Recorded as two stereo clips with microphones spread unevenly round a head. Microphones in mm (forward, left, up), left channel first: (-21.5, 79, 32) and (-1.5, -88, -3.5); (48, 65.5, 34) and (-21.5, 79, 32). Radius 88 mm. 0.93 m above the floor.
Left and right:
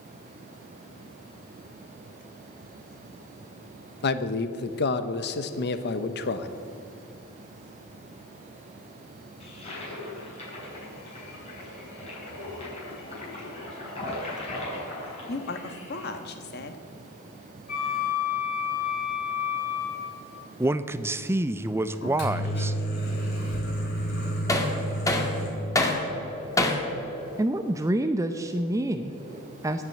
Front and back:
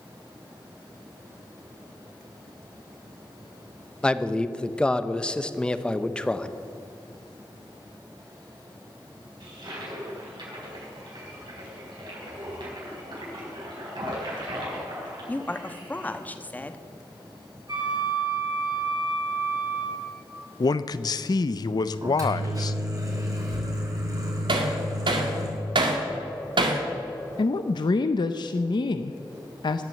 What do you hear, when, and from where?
4.0 s a man speaking: 65° left, 0.9 m
9.4 s a toilet flushing: 150° left, 5 m
15.3 s a woman speaking: 55° left, 1.3 m
17.7 s a flute: 140° left, 4 m
20.6 s a man speaking: 20° right, 0.5 m
22.0 s a microwave: 130° left, 6 m
24.5 s hammering: 170° left, 1.8 m
27.4 s a woman speaking: 20° right, 0.5 m